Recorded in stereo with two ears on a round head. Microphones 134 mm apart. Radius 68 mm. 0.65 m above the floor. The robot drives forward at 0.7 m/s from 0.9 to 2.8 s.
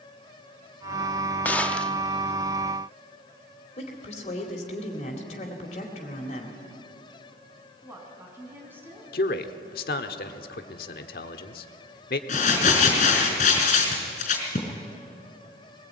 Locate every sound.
1.4 s a gunshot: 10° left (ahead or behind), 0.5 m; by 2.0 s 5° left (ahead or behind), 0.8 m
3.8 s a woman speaking: 45° left (ahead or behind), 2.5 m
7.8 s a woman speaking: 15° right (ahead or behind), 5 m
9.1 s a man speaking: 65° left (ahead or behind), 1.4 m
12.3 s crumpling: 55° left (ahead or behind), 4.5 m